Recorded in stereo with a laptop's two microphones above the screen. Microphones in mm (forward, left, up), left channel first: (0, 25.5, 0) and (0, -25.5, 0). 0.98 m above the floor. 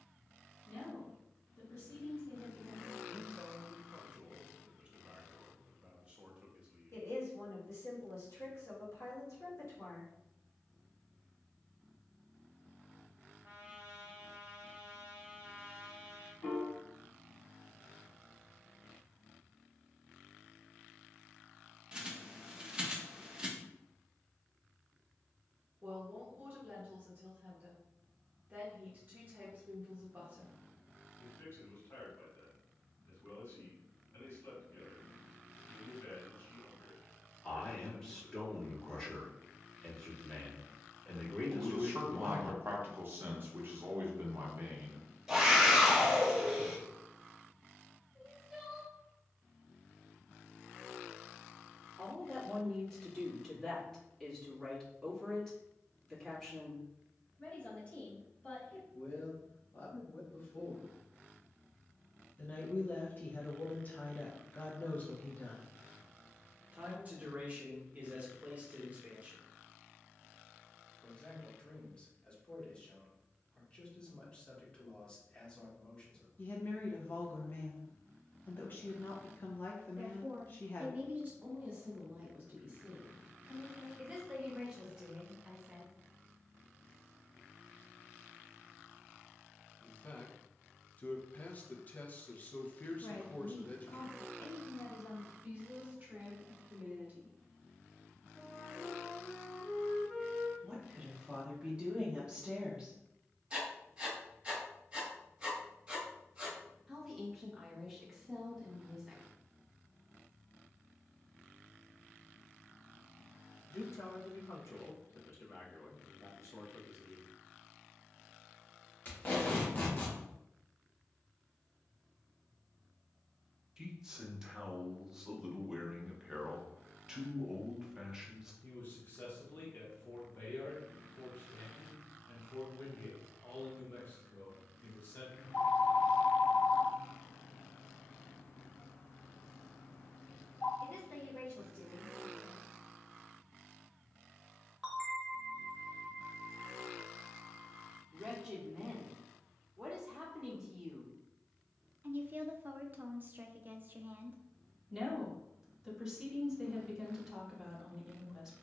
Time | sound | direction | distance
0.7 | a woman speaking | 50° left (ahead or behind) | 1.5 m
3.0 | a man speaking | 20° right (ahead or behind) | 1.2 m
6.9 | a woman speaking | 70° left (ahead or behind) | 1.5 m
13.4 | a trumpet | 30° right (ahead or behind) | 0.9 m
16.4 | a piano | 30° left (ahead or behind) | 1.2 m
21.9 | a bird | 15° right (ahead or behind) | 0.9 m
25.8 | a woman speaking | 35° right (ahead or behind) | 0.9 m
31.2 | a man speaking | 60° left (ahead or behind) | 1.9 m
37.4 | a man speaking | 15° left (ahead or behind) | 2.0 m
41.5 | a man speaking | 45° right (ahead or behind) | 0.7 m
45.3 | a scream | 10° right (ahead or behind) | 1.4 m
48.1 | crying | 5° right (ahead or behind) | 0.6 m
52.0 | a woman speaking | 10° left (ahead or behind) | 1.8 m
57.4 | a woman speaking | 30° left (ahead or behind) | 1.8 m
58.9 | a man speaking | 50° left (ahead or behind) | 1.2 m
62.4 | a woman speaking | 30° left (ahead or behind) | 0.7 m
66.7 | a man speaking | 30° right (ahead or behind) | 1.0 m
71.0 | a man speaking | 20° left (ahead or behind) | 1.3 m
76.4 | a woman speaking | 40° left (ahead or behind) | 0.5 m
80.0 | a woman speaking | 35° right (ahead or behind) | 1.5 m
81.4 | a woman speaking | 35° right (ahead or behind) | 0.9 m
84.0 | a woman speaking | 15° right (ahead or behind) | 0.7 m
89.8 | a man speaking | 30° left (ahead or behind) | 0.6 m
93.0 | a woman speaking | 60° left (ahead or behind) | 0.7 m
95.4 | a woman speaking | 35° right (ahead or behind) | 0.9 m
98.3 | a flute | centre (ahead or behind) | 1.0 m
100.6 | a woman speaking | 25° right (ahead or behind) | 0.7 m
103.5 | writing | 20° right (ahead or behind) | 1.8 m
106.9 | a woman speaking | 10° right (ahead or behind) | 0.6 m
113.7 | a man speaking | 60° left (ahead or behind) | 0.9 m
119.0 | tape being pulled | 35° left (ahead or behind) | 1.1 m
123.8 | a man speaking | 15° right (ahead or behind) | 0.6 m
128.6 | a man speaking | 35° left (ahead or behind) | 0.9 m
135.4 | a phone ringing | 45° left (ahead or behind) | 0.5 m
140.8 | a woman speaking | 70° left (ahead or behind) | 1.4 m
144.8 | a bell | 10° right (ahead or behind) | 0.7 m
148.1 | a man speaking | 10° right (ahead or behind) | 1.3 m
152.0 | a woman speaking | 40° right (ahead or behind) | 0.5 m
154.9 | a woman speaking | 10° right (ahead or behind) | 1.4 m